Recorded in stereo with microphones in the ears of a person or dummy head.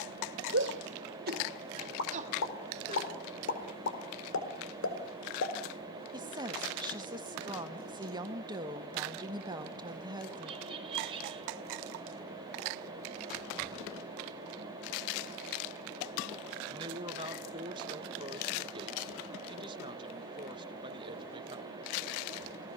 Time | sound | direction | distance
0.5 | a shout | 65° right (ahead or behind) | 2.5 m
2.0 | a pop | 85° left | 4.5 m
6.1 | a woman speaking | 25° right (ahead or behind) | 1.7 m
10.5 | laughter | 30° right (ahead or behind) | 4 m
16.7 | a man speaking | 30° right (ahead or behind) | 1.1 m